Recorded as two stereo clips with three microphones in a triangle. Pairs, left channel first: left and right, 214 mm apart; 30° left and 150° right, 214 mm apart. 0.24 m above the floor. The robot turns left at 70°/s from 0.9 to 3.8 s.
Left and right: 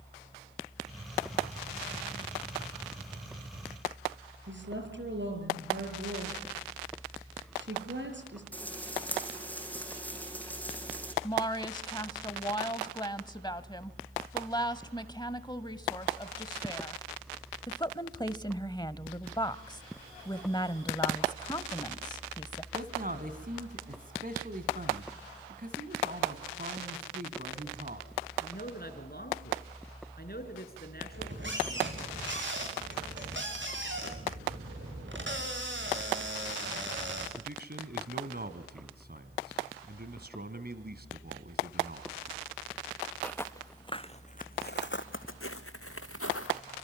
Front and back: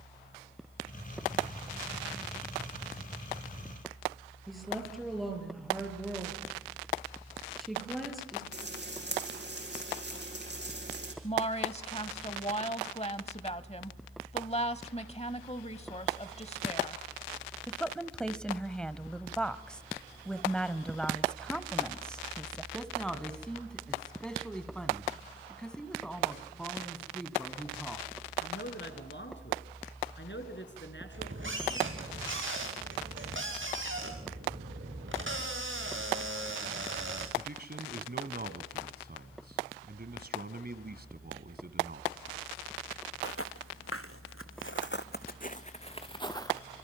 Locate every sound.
4.5 s a woman speaking: 60° right, 6 m
8.5 s frying: 175° left, 5.5 m
11.2 s a woman speaking: 40° left, 1.0 m
17.7 s a woman speaking: 110° left, 0.9 m
22.7 s a man speaking: 55° right, 2.5 m
28.4 s a man speaking: 50° left, 3.5 m
31.1 s a squeak: 125° right, 6.5 m
37.4 s a man speaking: 120° right, 1.7 m
43.2 s footsteps: 10° left, 1.4 m; by 46.6 s 105° left, 1.7 m